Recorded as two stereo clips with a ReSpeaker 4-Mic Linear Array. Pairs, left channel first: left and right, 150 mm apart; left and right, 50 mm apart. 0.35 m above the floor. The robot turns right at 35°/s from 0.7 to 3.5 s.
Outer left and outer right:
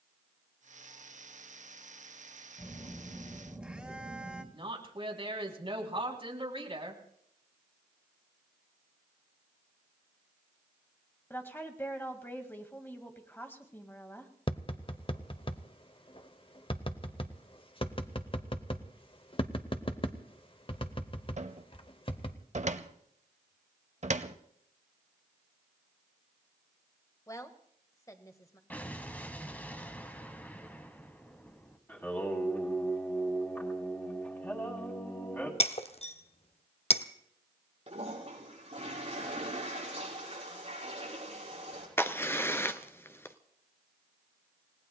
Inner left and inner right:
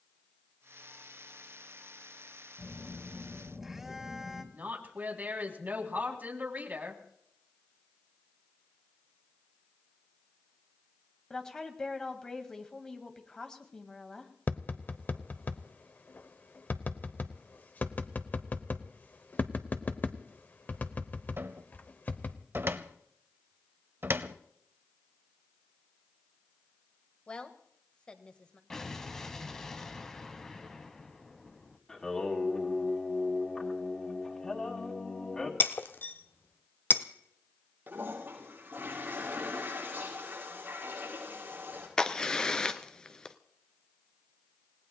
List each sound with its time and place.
2.6 s a phone buzzing: 155° left, 2.5 m; by 4.4 s 175° right, 2.5 m
4.5 s a woman speaking: 35° right (ahead or behind), 2.5 m
11.3 s a woman speaking: 15° left (ahead or behind), 1.7 m
14.5 s tapping: 35° left (ahead or behind), 0.8 m
21.4 s a cupboard door: 50° right (ahead or behind), 0.7 m
27.3 s a woman speaking: 20° left (ahead or behind), 1.3 m
28.7 s an explosion: 10° left (ahead or behind), 1.3 m
31.9 s singing: 15° left (ahead or behind), 2.5 m
35.6 s breaking glass: 45° left (ahead or behind), 0.8 m
37.9 s a toilet flushing: 45° right (ahead or behind), 6.5 m
42.0 s a crack: 15° left (ahead or behind), 0.8 m